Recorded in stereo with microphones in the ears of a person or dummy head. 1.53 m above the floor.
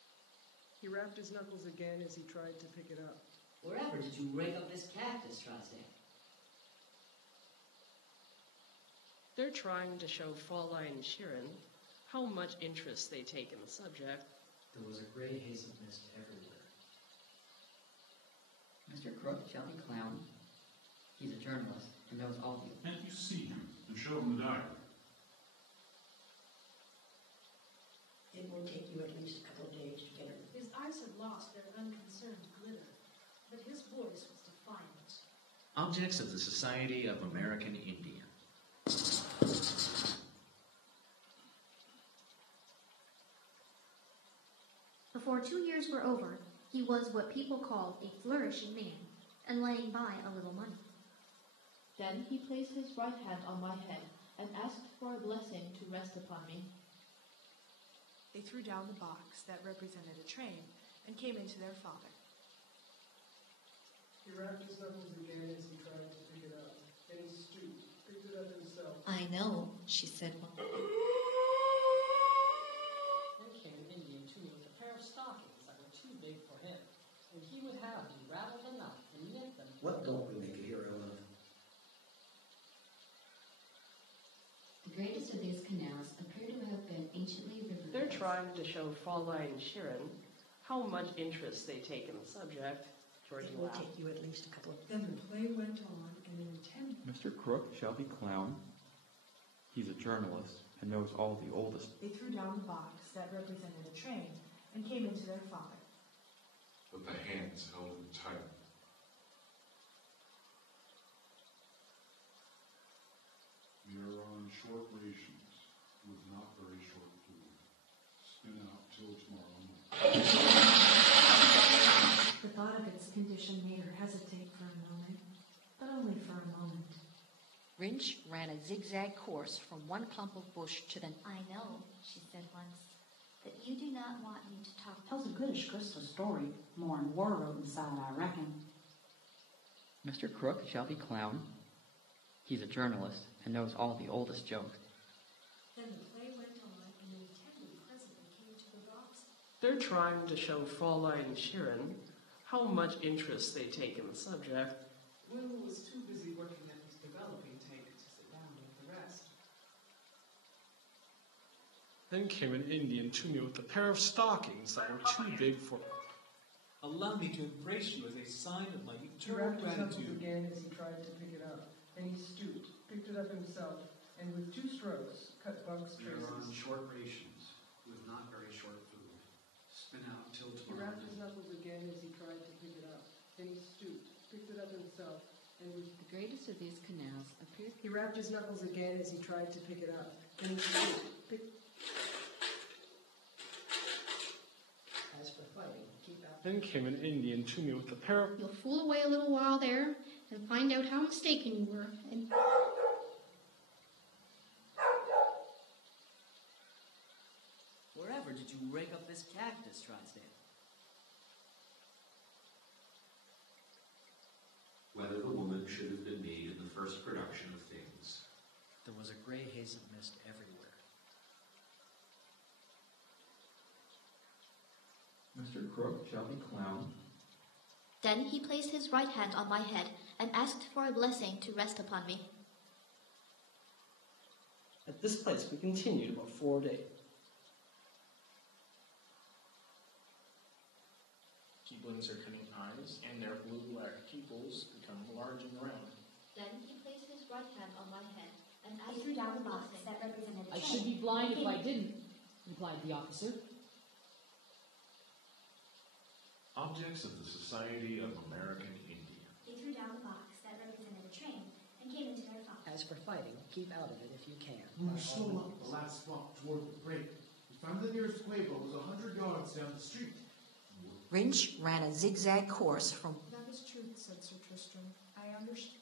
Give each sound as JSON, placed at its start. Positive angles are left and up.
{"t": 0.8, "sound": "a woman speaking", "side_deg": 65, "distance_m": 0.6}
{"t": 3.6, "sound": "a man speaking", "side_deg": -50, "distance_m": 4.5}
{"t": 9.4, "sound": "a woman speaking", "side_deg": 55, "distance_m": 0.6}
{"t": 14.7, "sound": "a man speaking", "side_deg": 75, "distance_m": 1.7}
{"t": 18.9, "sound": "a man speaking", "side_deg": 55, "distance_m": 1.6}
{"t": 22.8, "sound": "a man speaking", "side_deg": -80, "distance_m": 1.9}
{"t": 28.3, "sound": "a man speaking", "side_deg": 25, "distance_m": 3.0}
{"t": 30.5, "sound": "a woman speaking", "side_deg": 45, "distance_m": 2.5}
{"t": 35.8, "sound": "a man speaking", "side_deg": -60, "distance_m": 1.1}
{"t": 38.9, "sound": "writing", "side_deg": 55, "distance_m": 0.6}
{"t": 45.1, "sound": "a woman speaking", "side_deg": -50, "distance_m": 0.7}
{"t": 52.0, "sound": "a woman speaking", "side_deg": 35, "distance_m": 0.8}
{"t": 58.3, "sound": "a woman speaking", "side_deg": -65, "distance_m": 0.7}
{"t": 64.2, "sound": "a woman speaking", "side_deg": 15, "distance_m": 4.0}
{"t": 69.1, "sound": "a woman speaking", "side_deg": 40, "distance_m": 0.8}
{"t": 70.6, "sound": "breathing", "side_deg": -15, "distance_m": 3.5}
{"t": 73.4, "sound": "a man speaking", "side_deg": -25, "distance_m": 1.4}
{"t": 79.8, "sound": "a man speaking", "side_deg": -60, "distance_m": 2.5}
{"t": 84.8, "sound": "a woman speaking", "side_deg": -25, "distance_m": 4.5}
{"t": 87.9, "sound": "a woman speaking", "side_deg": -5, "distance_m": 0.9}
{"t": 93.4, "sound": "a man speaking", "side_deg": -75, "distance_m": 0.8}
{"t": 94.9, "sound": "a woman speaking", "side_deg": 45, "distance_m": 2.5}
{"t": 97.0, "sound": "a man speaking", "side_deg": -40, "distance_m": 0.7}
{"t": 102.0, "sound": "a woman speaking", "side_deg": 15, "distance_m": 1.5}
{"t": 106.9, "sound": "a man speaking", "side_deg": -5, "distance_m": 4.0}
{"t": 113.8, "sound": "a man speaking", "side_deg": -50, "distance_m": 3.0}
{"t": 119.9, "sound": "a toilet flushing", "side_deg": -40, "distance_m": 0.6}
{"t": 122.4, "sound": "a woman speaking", "side_deg": -70, "distance_m": 1.4}
{"t": 127.8, "sound": "a woman speaking", "side_deg": -5, "distance_m": 0.6}
{"t": 131.2, "sound": "a woman speaking", "side_deg": 5, "distance_m": 1.3}
{"t": 135.1, "sound": "a woman speaking", "side_deg": 10, "distance_m": 1.9}
{"t": 140.0, "sound": "a man speaking", "side_deg": -10, "distance_m": 0.6}
{"t": 145.8, "sound": "a woman speaking", "side_deg": 70, "distance_m": 2.0}
{"t": 149.6, "sound": "a woman speaking", "side_deg": 75, "distance_m": 0.9}
{"t": 155.2, "sound": "a woman speaking", "side_deg": -65, "distance_m": 4.5}
{"t": 162.1, "sound": "a man speaking", "side_deg": -90, "distance_m": 0.7}
{"t": 164.8, "sound": "a man speaking", "side_deg": 30, "distance_m": 1.3}
{"t": 166.8, "sound": "a man speaking", "side_deg": 25, "distance_m": 1.6}
{"t": 169.2, "sound": "a woman speaking", "side_deg": 10, "distance_m": 2.5}
{"t": 176.0, "sound": "a man speaking", "side_deg": -80, "distance_m": 2.5}
{"t": 180.7, "sound": "a woman speaking", "side_deg": 5, "distance_m": 1.9}
{"t": 186.0, "sound": "a woman speaking", "side_deg": -50, "distance_m": 0.6}
{"t": 187.8, "sound": "a woman speaking", "side_deg": 70, "distance_m": 1.3}
{"t": 190.4, "sound": "cutlery clinking", "side_deg": 35, "distance_m": 1.6}
{"t": 195.1, "sound": "a man speaking", "side_deg": -40, "distance_m": 2.0}
{"t": 196.4, "sound": "a man speaking", "side_deg": -40, "distance_m": 0.6}
{"t": 198.4, "sound": "a woman speaking", "side_deg": -40, "distance_m": 0.7}
{"t": 202.3, "sound": "a dog barking", "side_deg": -70, "distance_m": 3.5}
{"t": 207.9, "sound": "a man speaking", "side_deg": 55, "distance_m": 0.6}
{"t": 214.9, "sound": "a man speaking", "side_deg": -80, "distance_m": 4.5}
{"t": 218.8, "sound": "a man speaking", "side_deg": 65, "distance_m": 0.7}
{"t": 225.3, "sound": "a man speaking", "side_deg": 15, "distance_m": 3.0}
{"t": 228.0, "sound": "a woman speaking", "side_deg": 60, "distance_m": 0.8}
{"t": 234.9, "sound": "a man speaking", "side_deg": 40, "distance_m": 0.9}
{"t": 241.7, "sound": "a man speaking", "side_deg": 25, "distance_m": 1.6}
{"t": 246.3, "sound": "a woman speaking", "side_deg": 40, "distance_m": 4.0}
{"t": 248.9, "sound": "a woman speaking", "side_deg": 25, "distance_m": 2.0}
{"t": 250.5, "sound": "a woman speaking", "side_deg": -30, "distance_m": 0.7}
{"t": 256.6, "sound": "a man speaking", "side_deg": -30, "distance_m": 1.2}
{"t": 259.5, "sound": "a woman speaking", "side_deg": -45, "distance_m": 4.0}
{"t": 262.7, "sound": "a man speaking", "side_deg": -50, "distance_m": 0.9}
{"t": 264.8, "sound": "a man speaking", "side_deg": -60, "distance_m": 1.6}
{"t": 271.1, "sound": "a woman speaking", "side_deg": -80, "distance_m": 0.6}
{"t": 273.3, "sound": "a woman speaking", "side_deg": 70, "distance_m": 1.0}